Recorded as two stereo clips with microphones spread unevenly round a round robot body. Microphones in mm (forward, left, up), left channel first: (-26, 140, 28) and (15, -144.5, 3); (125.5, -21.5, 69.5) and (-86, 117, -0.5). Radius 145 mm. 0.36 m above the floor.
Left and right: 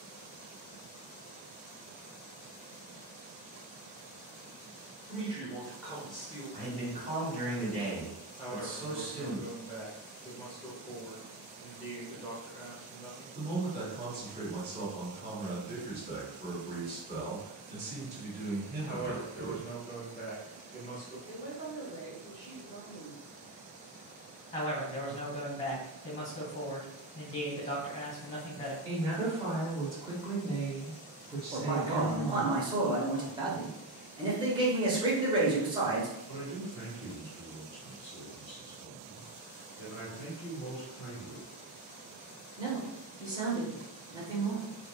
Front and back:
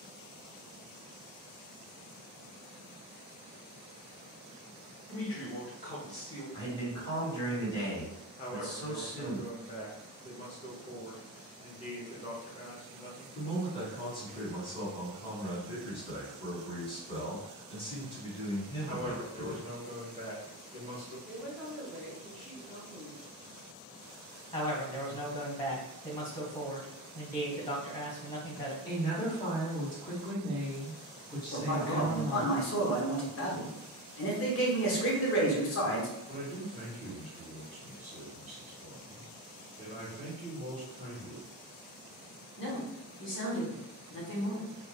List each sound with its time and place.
5.1 s a man speaking: 40° right, 1.1 m; by 6.4 s 55° left, 1.0 m
6.5 s a man speaking: 125° right, 1.6 m
8.4 s a man speaking: 40° left, 0.8 m
13.3 s a man speaking: 120° right, 1.7 m
18.9 s a man speaking: 150° left, 1.2 m
21.3 s a woman speaking: 80° left, 1.3 m
24.5 s a man speaking: 30° left, 1.9 m
28.9 s a woman speaking: 120° right, 1.0 m
31.5 s a man speaking: 30° right, 0.9 m
36.3 s a man speaking: 115° left, 1.4 m
42.6 s a woman speaking: 30° right, 1.1 m